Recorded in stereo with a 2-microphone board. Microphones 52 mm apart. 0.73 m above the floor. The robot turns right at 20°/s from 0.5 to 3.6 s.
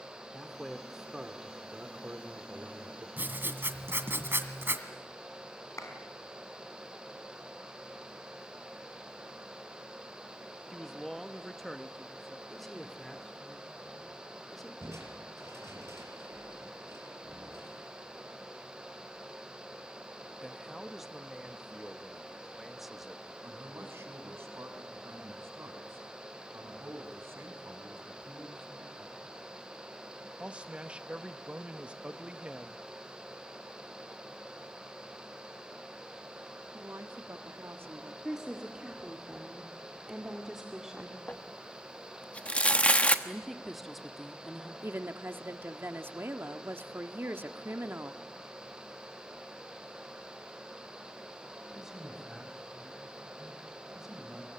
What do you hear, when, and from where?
0.3 s a man speaking: straight behind, 1.5 m; by 3.1 s 130° right, 1.5 m
3.2 s writing: 40° right (ahead or behind), 1.8 m; by 4.8 s 45° right (ahead or behind), 1.8 m
5.8 s a clap: 70° left (ahead or behind), 4.5 m
10.7 s a man speaking: centre (ahead or behind), 0.8 m
12.5 s a man speaking: 5° left (ahead or behind), 2 m
14.8 s crushing: 70° right (ahead or behind), 4 m
20.4 s a man speaking: 5° right (ahead or behind), 1.0 m
23.4 s a man speaking: 55° right (ahead or behind), 5 m
30.4 s a man speaking: 25° right (ahead or behind), 0.8 m
36.7 s a woman speaking: 55° right (ahead or behind), 1.5 m
38.2 s a woman speaking: 10° right (ahead or behind), 1.9 m
41.3 s crumpling: 25° left (ahead or behind), 1.1 m
43.2 s a woman speaking: 5° right (ahead or behind), 1.4 m
44.8 s a woman speaking: 50° right (ahead or behind), 1.3 m
51.7 s a man speaking: 10° right (ahead or behind), 4.5 m